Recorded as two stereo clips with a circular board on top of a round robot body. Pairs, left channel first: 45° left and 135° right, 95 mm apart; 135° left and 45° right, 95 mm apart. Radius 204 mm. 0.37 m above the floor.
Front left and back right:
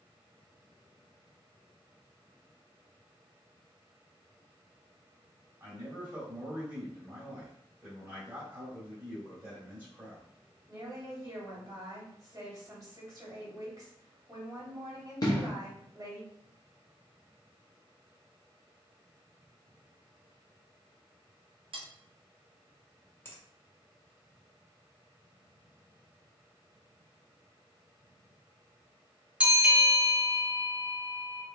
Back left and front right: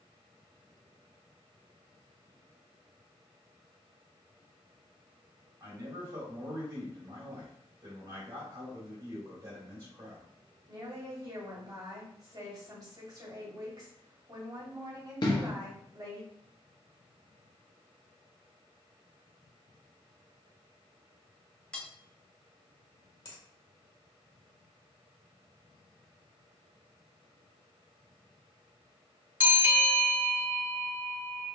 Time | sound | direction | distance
5.6 | a man speaking | 70° right | 1.8 m
10.7 | a woman speaking | 85° right | 1.9 m
15.2 | an explosion | 95° left | 0.5 m
21.7 | cutlery clinking | 145° right | 0.8 m
23.2 | a finger snap | 105° left | 1.7 m
29.4 | a bell | 80° right | 1.5 m